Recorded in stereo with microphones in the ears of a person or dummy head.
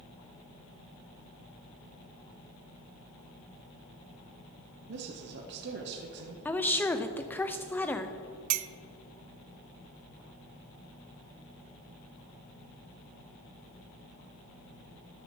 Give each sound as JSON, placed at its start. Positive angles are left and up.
{"t": 4.9, "sound": "a woman speaking", "side_deg": -50, "distance_m": 0.7}
{"t": 6.5, "sound": "a woman speaking", "side_deg": 10, "distance_m": 0.6}
{"t": 8.5, "sound": "a clink", "side_deg": -90, "distance_m": 0.5}